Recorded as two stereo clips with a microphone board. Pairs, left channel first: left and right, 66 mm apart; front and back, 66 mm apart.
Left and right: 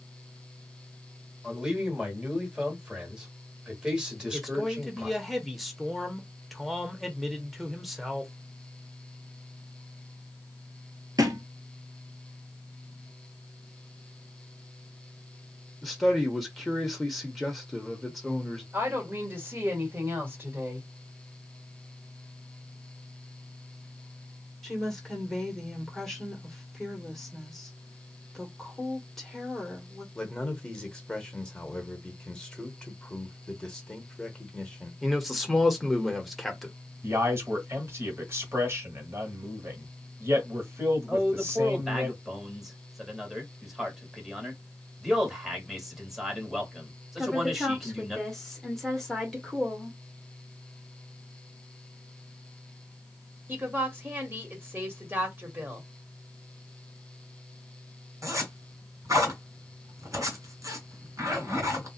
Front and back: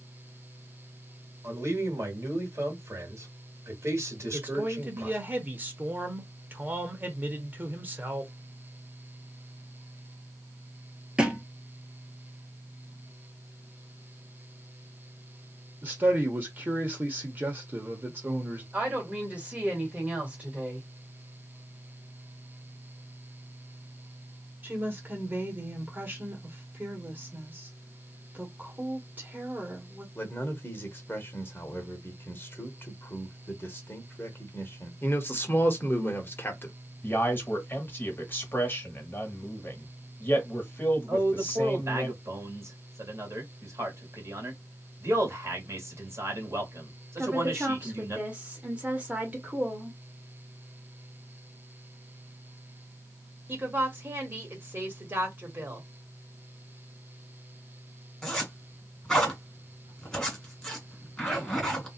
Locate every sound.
1.4 s a man speaking: 160° right, 1.5 m
4.3 s a man speaking: 175° right, 0.9 m
11.2 s a thud: 105° right, 0.9 m
15.8 s a man speaking: 175° right, 1.1 m
18.7 s a woman speaking: 125° right, 1.7 m
24.6 s a woman speaking: 175° left, 1.5 m
30.1 s a man speaking: 20° left, 0.9 m
35.0 s a man speaking: straight ahead, 0.9 m
37.0 s a man speaking: 50° right, 1.5 m
41.1 s a man speaking: 170° right, 1.6 m
47.2 s a woman speaking: 170° left, 1.1 m
53.5 s a woman speaking: 135° right, 1.4 m
58.2 s a zipper: 80° right, 2 m